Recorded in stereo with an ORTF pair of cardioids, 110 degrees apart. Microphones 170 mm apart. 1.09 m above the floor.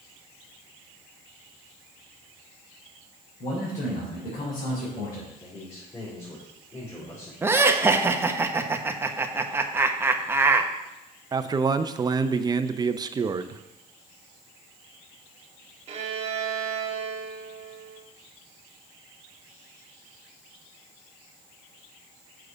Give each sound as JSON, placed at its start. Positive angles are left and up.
{"t": 3.4, "sound": "a man speaking", "azimuth_deg": 45, "distance_m": 4.0}
{"t": 5.4, "sound": "a man speaking", "azimuth_deg": 30, "distance_m": 4.0}
{"t": 7.4, "sound": "laughter", "azimuth_deg": -15, "distance_m": 1.0}
{"t": 11.3, "sound": "a man speaking", "azimuth_deg": -25, "distance_m": 0.6}
{"t": 15.9, "sound": "a violin", "azimuth_deg": -40, "distance_m": 1.2}